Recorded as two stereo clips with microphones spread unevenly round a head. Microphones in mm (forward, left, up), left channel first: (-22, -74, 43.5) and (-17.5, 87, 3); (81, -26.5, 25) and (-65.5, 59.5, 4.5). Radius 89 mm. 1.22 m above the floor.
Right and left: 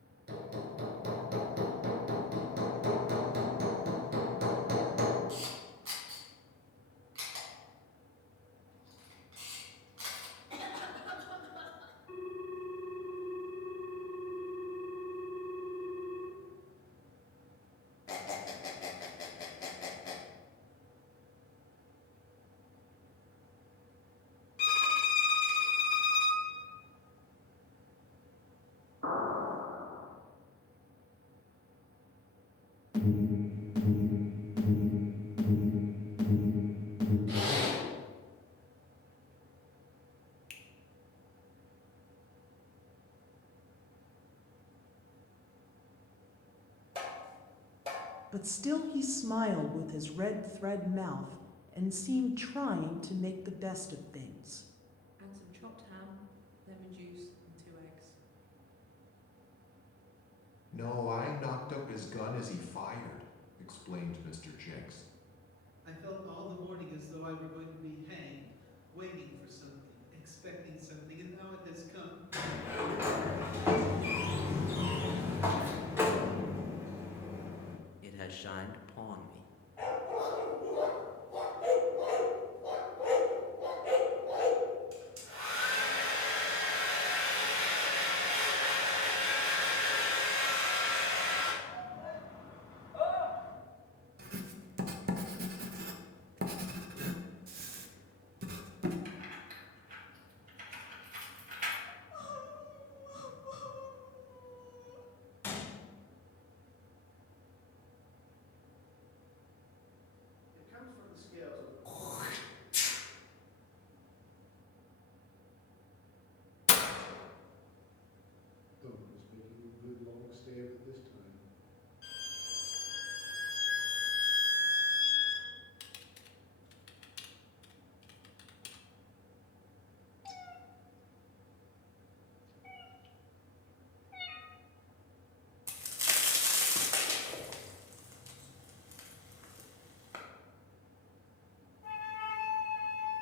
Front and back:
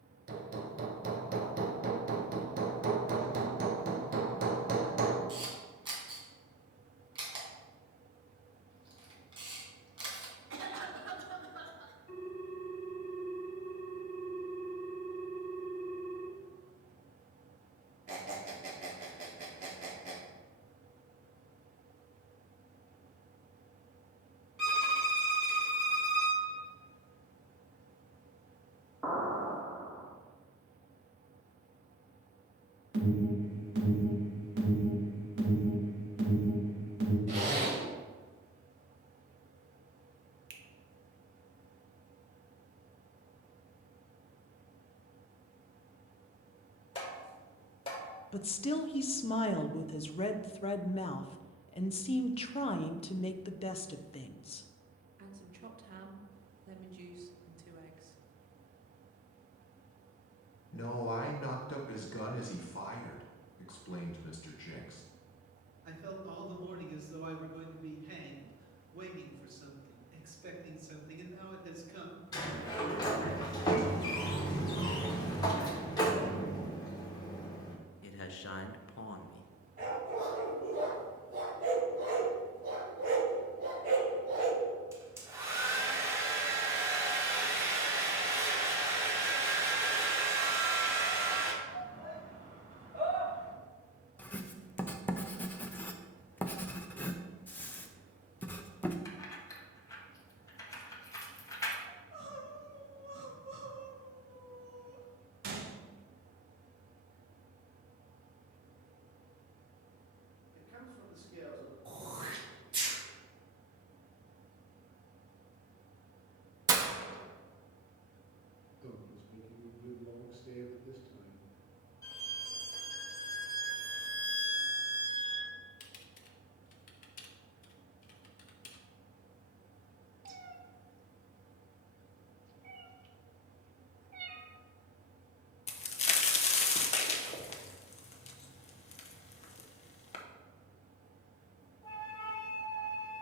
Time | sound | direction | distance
0.3 | hammering | 120° left | 0.9 m
5.3 | a camera shutter | 85° left | 2.5 m
10.5 | a cough | 150° left | 1.6 m
12.1 | a ringtone | 80° right | 1.5 m
18.1 | a squeak | 155° right | 1.7 m
24.6 | a violin | 120° right | 2.5 m
29.0 | an explosion | 60° left | 1.7 m
32.9 | an alarm | 150° left | 2.5 m
37.3 | a zipper | 100° left | 3 m
40.5 | a finger snap | straight behind | 1.0 m
47.0 | tapping | 25° left | 1.7 m
48.3 | a woman speaking | 25° left | 0.6 m
55.2 | a woman speaking | 110° left | 1.1 m
60.7 | a man speaking | 45° right | 1.2 m
65.8 | a man speaking | 110° left | 1.9 m
72.3 | a sliding door | 5° right | 0.9 m
78.0 | a man speaking | 50° right | 0.7 m
79.8 | a dog barking | 165° right | 2.5 m
84.9 | a hair dryer | 75° left | 1.4 m
91.6 | a shout | 165° right | 2.5 m
94.2 | writing | 50° left | 0.6 m
99.0 | keys jangling | 40° left | 1.1 m
101.9 | crying | 150° right | 1.1 m
105.4 | a gunshot | 170° right | 0.8 m
110.5 | a man speaking | 100° left | 3.5 m
111.8 | throat clearing | 145° right | 2 m
116.7 | breaking glass | 135° right | 0.9 m
118.8 | a man speaking | 110° left | 3.5 m
122.0 | a violin | 105° right | 1.8 m
125.8 | typing on a keyboard | 75° right | 0.8 m
130.2 | a cat meowing | 165° right | 0.6 m
135.7 | a crack | 20° left | 0.9 m
141.8 | a flute | 95° right | 0.7 m